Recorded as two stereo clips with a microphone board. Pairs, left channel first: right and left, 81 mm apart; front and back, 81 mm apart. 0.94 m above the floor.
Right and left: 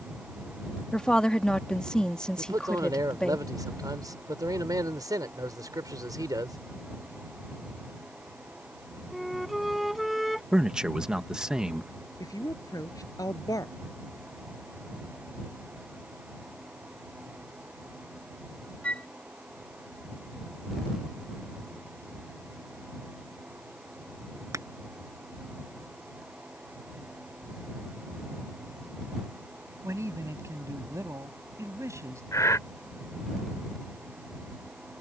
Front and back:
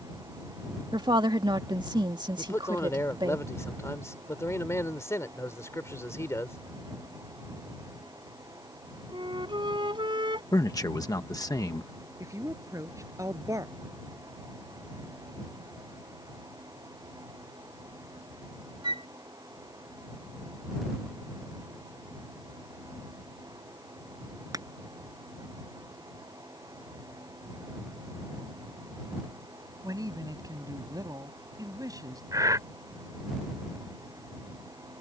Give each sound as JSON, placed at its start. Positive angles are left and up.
{"t": 0.9, "sound": "a woman speaking", "azimuth_deg": -170}
{"t": 2.4, "sound": "a man speaking", "azimuth_deg": 55}
{"t": 9.1, "sound": "a flute", "azimuth_deg": 180}
{"t": 10.5, "sound": "a man speaking", "azimuth_deg": 15}
{"t": 12.2, "sound": "a woman speaking", "azimuth_deg": -130}
{"t": 18.8, "sound": "a flute", "azimuth_deg": -165}
{"t": 24.5, "sound": "crushing", "azimuth_deg": 140}
{"t": 29.8, "sound": "a man speaking", "azimuth_deg": 140}
{"t": 32.3, "sound": "breathing", "azimuth_deg": -140}